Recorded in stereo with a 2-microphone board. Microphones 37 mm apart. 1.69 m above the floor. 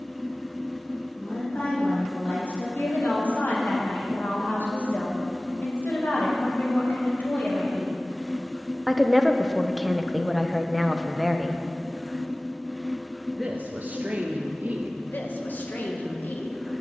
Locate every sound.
1.2 s a woman speaking: 55° left (ahead or behind), 1.9 m; by 2.6 s 40° left (ahead or behind), 2.5 m
2.8 s a woman speaking: 60° left (ahead or behind), 2 m
8.9 s a woman speaking: 10° right (ahead or behind), 0.5 m
13.3 s a woman speaking: 45° right (ahead or behind), 0.6 m
15.1 s a woman speaking: 55° left (ahead or behind), 1.1 m